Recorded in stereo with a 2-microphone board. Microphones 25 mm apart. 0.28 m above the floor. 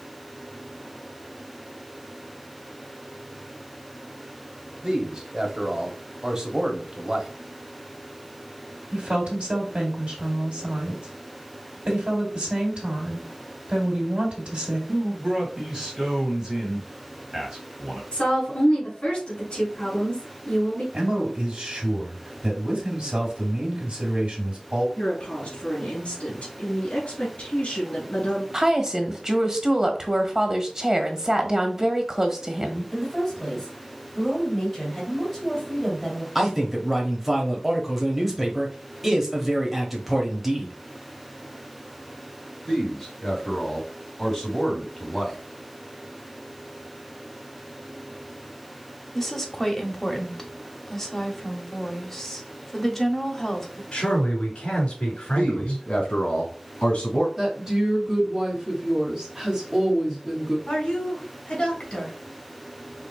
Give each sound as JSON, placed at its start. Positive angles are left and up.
{"t": 4.8, "sound": "a man speaking", "side_deg": -30, "distance_m": 1.0}
{"t": 8.9, "sound": "a woman speaking", "side_deg": -50, "distance_m": 2.5}
{"t": 14.9, "sound": "a man speaking", "side_deg": -25, "distance_m": 2.0}
{"t": 18.1, "sound": "a woman speaking", "side_deg": 35, "distance_m": 3.0}
{"t": 20.9, "sound": "a man speaking", "side_deg": -50, "distance_m": 2.5}
{"t": 25.0, "sound": "a woman speaking", "side_deg": 50, "distance_m": 3.0}
{"t": 28.5, "sound": "a woman speaking", "side_deg": -25, "distance_m": 1.3}
{"t": 32.9, "sound": "a woman speaking", "side_deg": 0, "distance_m": 2.5}
{"t": 36.4, "sound": "a man speaking", "side_deg": -5, "distance_m": 1.0}
{"t": 42.6, "sound": "a man speaking", "side_deg": 5, "distance_m": 2.5}
{"t": 49.1, "sound": "a woman speaking", "side_deg": 10, "distance_m": 1.1}
{"t": 53.9, "sound": "a man speaking", "side_deg": 30, "distance_m": 3.5}
{"t": 55.3, "sound": "a man speaking", "side_deg": 50, "distance_m": 2.5}
{"t": 57.4, "sound": "a woman speaking", "side_deg": -15, "distance_m": 1.8}
{"t": 60.7, "sound": "a woman speaking", "side_deg": 40, "distance_m": 3.0}